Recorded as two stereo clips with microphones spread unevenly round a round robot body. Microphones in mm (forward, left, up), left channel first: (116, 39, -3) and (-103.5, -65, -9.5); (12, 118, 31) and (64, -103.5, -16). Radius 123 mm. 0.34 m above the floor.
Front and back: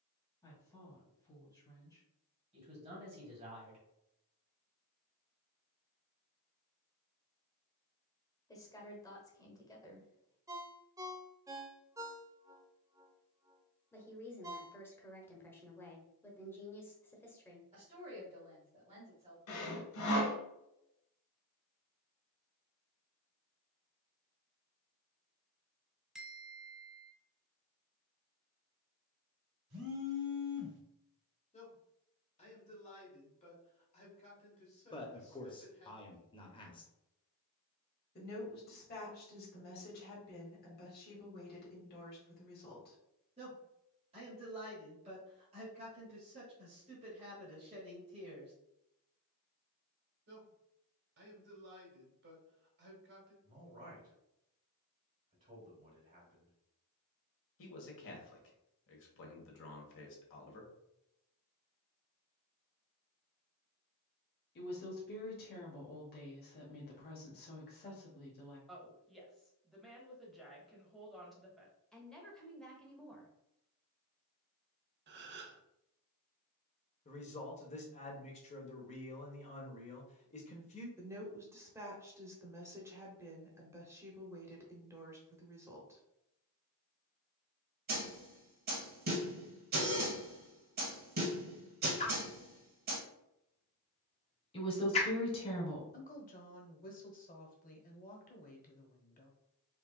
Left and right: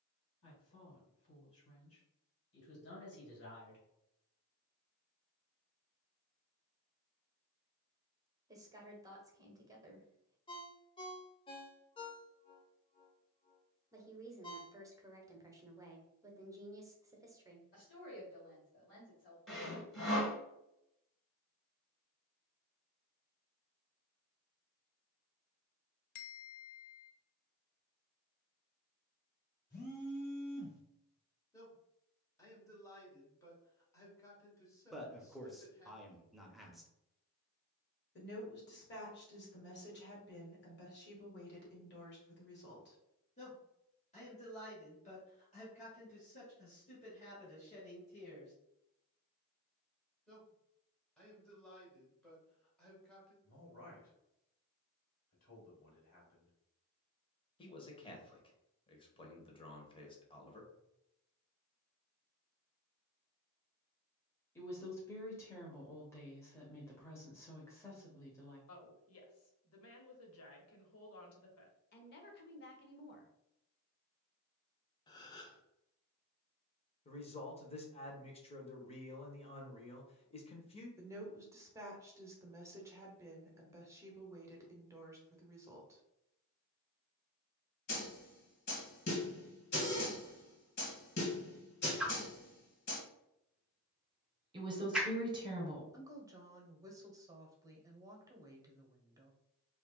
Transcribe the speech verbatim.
It was done as he desired. The scattered thoughts came together. But he reasoned that first correct impression away with ingenious sophistry. A story of Dolenz that lends itself. But, of course, I am not asked. The note was dispatched as the message had been, and Bathsheba waited indoors for the result. No, I am delighted, but I've got into such a stupid habit of shedding tears. He was a Catholic, explained the drawn-faced Oliver. It was those very terrible old days that made the present so excessively delightful. Oh, yes. The man with the jag can hold on to the fence. And never coming back anymore. The result of this admixture of the real and the unreal is confusion. The note was dispatched as the message had been, and Bathsheba waited indoors for the result. It was those very terrible. Uncle John whistled softly and walked away to the window.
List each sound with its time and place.
0.4 s a woman speaking: 95° left, 1.8 m
2.5 s a man speaking: 145° left, 2 m
8.5 s a woman speaking: 40° right, 1.1 m
10.5 s a ringtone: 165° left, 0.5 m
13.9 s a woman speaking: 50° right, 0.9 m
17.7 s a woman speaking: 145° left, 1.7 m
19.5 s sawing: 15° left, 1.8 m
26.1 s a bell: 120° left, 0.5 m
29.7 s a phone buzzing: 175° right, 2 m
31.5 s a man speaking: 20° left, 1.5 m
34.9 s a man speaking: 15° right, 0.8 m
38.1 s a woman speaking: 65° left, 1.5 m
43.4 s a man speaking: 160° left, 1.8 m
50.3 s a man speaking: 160° right, 1.5 m
53.4 s a man speaking: 155° left, 2.0 m
57.6 s a man speaking: 30° left, 1.2 m
64.5 s a woman speaking: 15° left, 1.0 m
68.7 s a woman speaking: 115° left, 1.2 m
71.9 s a woman speaking: 110° left, 0.9 m
75.1 s a gasp: 175° right, 0.5 m
77.0 s a man speaking: 45° left, 0.9 m
81.0 s a woman speaking: 95° right, 0.8 m
87.9 s a snare drum: 155° left, 1.9 m
92.0 s a whoosh: 15° right, 0.9 m
94.5 s a woman speaking: 35° right, 1.5 m
95.9 s a woman speaking: 20° right, 1.2 m